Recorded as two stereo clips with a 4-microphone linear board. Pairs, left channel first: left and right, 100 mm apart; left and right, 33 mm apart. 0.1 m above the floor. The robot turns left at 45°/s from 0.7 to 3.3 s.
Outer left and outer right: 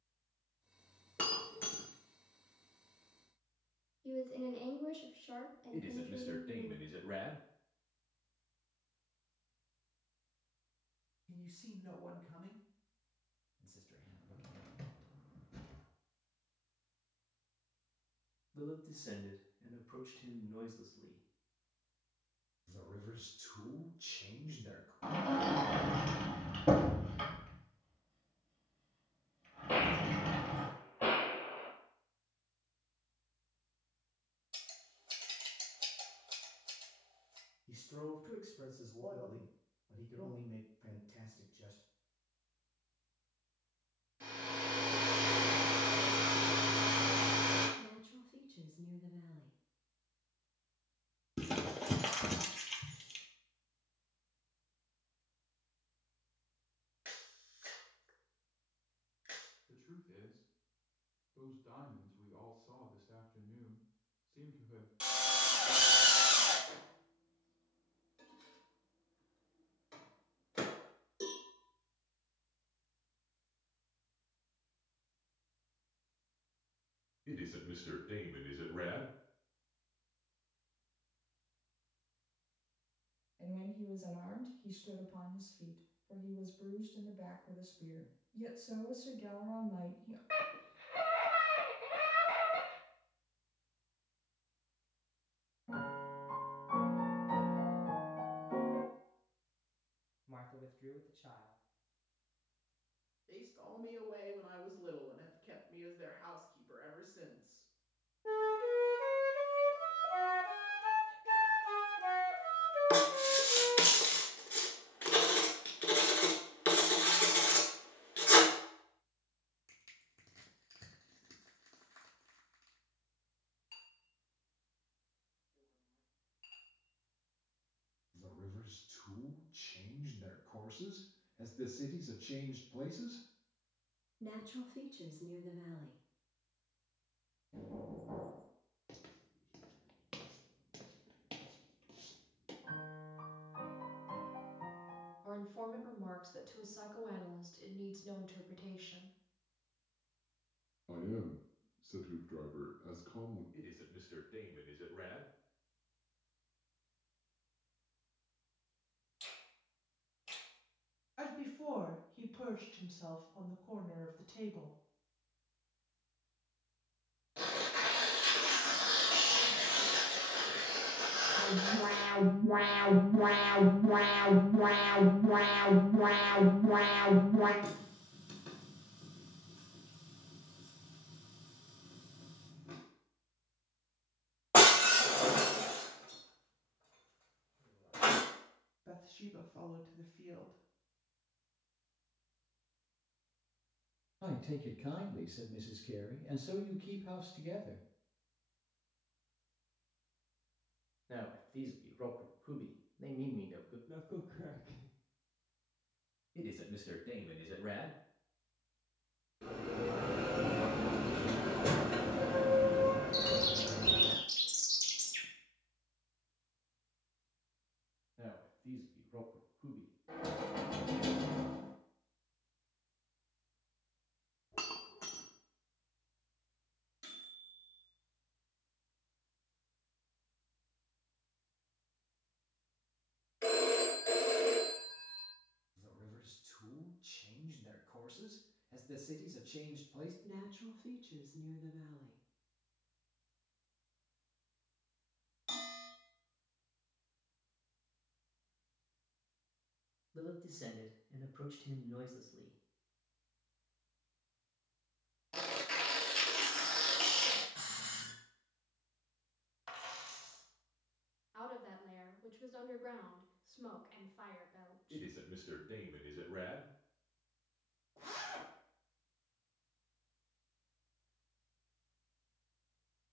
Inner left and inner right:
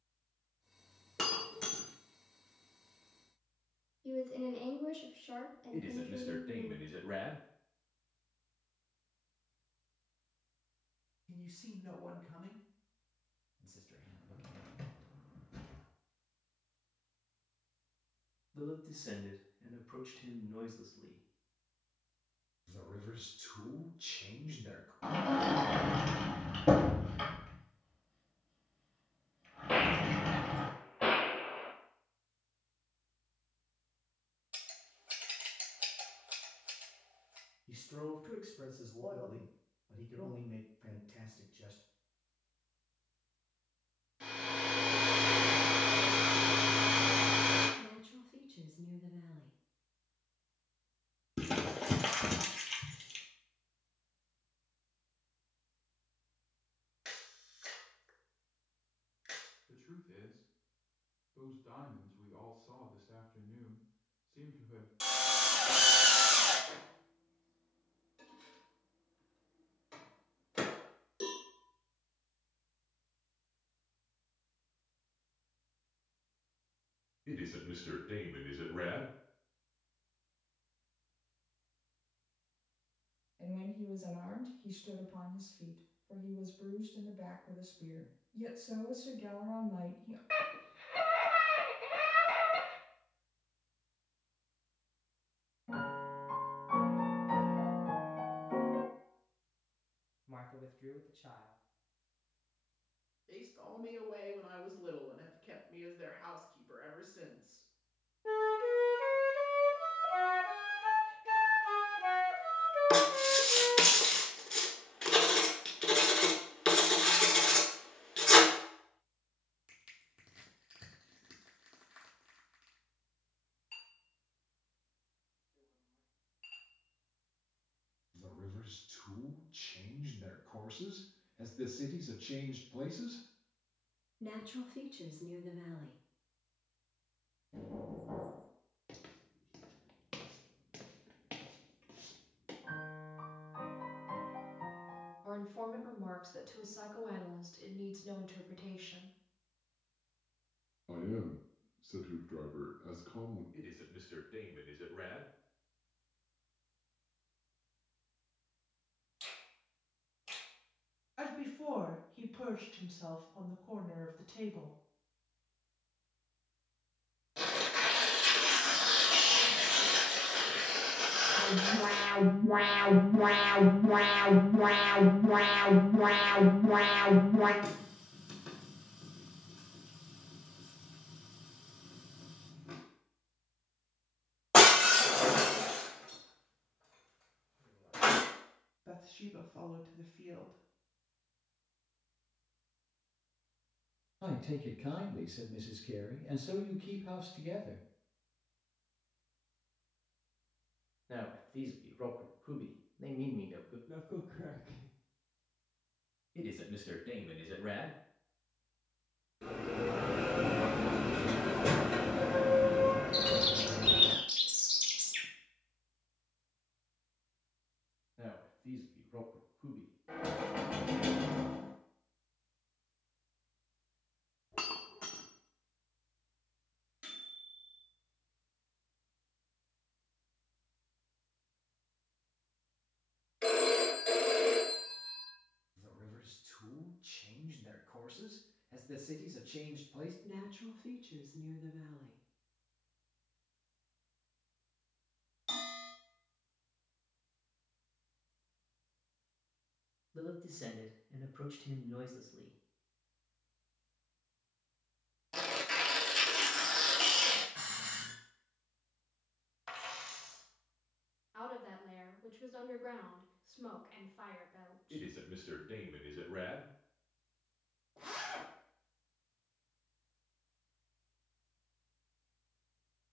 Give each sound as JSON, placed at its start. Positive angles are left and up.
{"t": 1.2, "sound": "breaking glass", "side_deg": 10, "distance_m": 0.7}
{"t": 4.0, "sound": "a woman speaking", "side_deg": -5, "distance_m": 1.3}
{"t": 5.7, "sound": "a man speaking", "side_deg": -15, "distance_m": 1.3}
{"t": 11.3, "sound": "a man speaking", "side_deg": -10, "distance_m": 1.4}
{"t": 14.0, "sound": "a cupboard door", "side_deg": 0, "distance_m": 1.0}
{"t": 18.5, "sound": "a man speaking", "side_deg": 25, "distance_m": 1.3}
{"t": 22.7, "sound": "a man speaking", "side_deg": -25, "distance_m": 1.4}
{"t": 25.0, "sound": "a sliding door", "side_deg": 5, "distance_m": 1.6}
{"t": 29.7, "sound": "a gunshot", "side_deg": 20, "distance_m": 1.3}
{"t": 34.5, "sound": "scissors", "side_deg": -55, "distance_m": 0.5}
{"t": 37.7, "sound": "a man speaking", "side_deg": 30, "distance_m": 1.6}
{"t": 44.2, "sound": "a hair dryer", "side_deg": -20, "distance_m": 1.9}
{"t": 47.8, "sound": "a woman speaking", "side_deg": -20, "distance_m": 1.7}
{"t": 51.4, "sound": "crumpling", "side_deg": 0, "distance_m": 0.5}
{"t": 57.0, "sound": "a camera shutter", "side_deg": -20, "distance_m": 0.7}
{"t": 59.7, "sound": "a man speaking", "side_deg": -10, "distance_m": 1.8}
{"t": 65.0, "sound": "a drill", "side_deg": -10, "distance_m": 1.1}
{"t": 66.7, "sound": "a microwave", "side_deg": 5, "distance_m": 1.4}
{"t": 71.2, "sound": "a cowbell", "side_deg": -30, "distance_m": 1.1}
{"t": 77.3, "sound": "a man speaking", "side_deg": -15, "distance_m": 1.6}
{"t": 83.4, "sound": "a woman speaking", "side_deg": 10, "distance_m": 1.7}
{"t": 90.3, "sound": "a scream", "side_deg": -20, "distance_m": 1.4}
{"t": 95.7, "sound": "a piano", "side_deg": 25, "distance_m": 1.6}
{"t": 100.3, "sound": "a man speaking", "side_deg": -10, "distance_m": 1.4}
{"t": 103.3, "sound": "a man speaking", "side_deg": -20, "distance_m": 1.1}
{"t": 108.2, "sound": "a flute", "side_deg": -30, "distance_m": 0.8}
{"t": 112.9, "sound": "writing", "side_deg": 20, "distance_m": 0.5}
{"t": 119.7, "sound": "crushing", "side_deg": -35, "distance_m": 0.6}
{"t": 123.7, "sound": "a clink", "side_deg": 30, "distance_m": 1.1}
{"t": 128.1, "sound": "a man speaking", "side_deg": 20, "distance_m": 1.8}
{"t": 134.2, "sound": "a woman speaking", "side_deg": -35, "distance_m": 1.2}
{"t": 137.5, "sound": "knocking", "side_deg": 10, "distance_m": 1.9}
{"t": 138.9, "sound": "footsteps", "side_deg": 30, "distance_m": 1.1}
{"t": 142.6, "sound": "a piano", "side_deg": -30, "distance_m": 1.6}
{"t": 145.2, "sound": "a woman speaking", "side_deg": 5, "distance_m": 1.2}
{"t": 150.9, "sound": "a man speaking", "side_deg": 15, "distance_m": 1.4}
{"t": 153.5, "sound": "a man speaking", "side_deg": 20, "distance_m": 1.4}
{"t": 159.2, "sound": "a finger snap", "side_deg": -5, "distance_m": 1.9}
{"t": 161.2, "sound": "a woman speaking", "side_deg": 15, "distance_m": 2.0}
{"t": 167.4, "sound": "tearing paper", "side_deg": -15, "distance_m": 1.4}
{"t": 171.4, "sound": "an alarm", "side_deg": -20, "distance_m": 0.9}
{"t": 177.6, "sound": "a running tap", "side_deg": -10, "distance_m": 1.6}
{"t": 184.5, "sound": "breaking glass", "side_deg": 20, "distance_m": 1.4}
{"t": 188.8, "sound": "a woman speaking", "side_deg": -15, "distance_m": 1.4}
{"t": 194.2, "sound": "a man speaking", "side_deg": -15, "distance_m": 1.3}
{"t": 201.1, "sound": "a man speaking", "side_deg": 5, "distance_m": 1.2}
{"t": 203.9, "sound": "a crack", "side_deg": -25, "distance_m": 1.6}
{"t": 206.3, "sound": "a man speaking", "side_deg": 25, "distance_m": 1.3}
{"t": 209.4, "sound": "a bell", "side_deg": -10, "distance_m": 1.9}
{"t": 213.1, "sound": "a bird", "side_deg": -35, "distance_m": 0.5}
{"t": 218.2, "sound": "a man speaking", "side_deg": -25, "distance_m": 1.7}
{"t": 220.1, "sound": "knocking", "side_deg": -40, "distance_m": 1.2}
{"t": 224.5, "sound": "breaking glass", "side_deg": 30, "distance_m": 0.7}
{"t": 227.0, "sound": "a microwave", "side_deg": -40, "distance_m": 1.2}
{"t": 233.4, "sound": "a phone ringing", "side_deg": 25, "distance_m": 0.8}
{"t": 235.8, "sound": "a man speaking", "side_deg": -35, "distance_m": 1.4}
{"t": 240.2, "sound": "a woman speaking", "side_deg": -20, "distance_m": 1.4}
{"t": 245.5, "sound": "a bell", "side_deg": 10, "distance_m": 1.8}
{"t": 250.1, "sound": "a man speaking", "side_deg": -5, "distance_m": 1.1}
{"t": 255.3, "sound": "tearing paper", "side_deg": 10, "distance_m": 0.5}
{"t": 257.6, "sound": "a hiss", "side_deg": -60, "distance_m": 1.1}
{"t": 259.7, "sound": "a dropped coin", "side_deg": -5, "distance_m": 1.6}
{"t": 261.3, "sound": "a woman speaking", "side_deg": 0, "distance_m": 1.1}
{"t": 264.9, "sound": "a man speaking", "side_deg": -35, "distance_m": 1.3}
{"t": 268.0, "sound": "a zipper", "side_deg": -25, "distance_m": 1.0}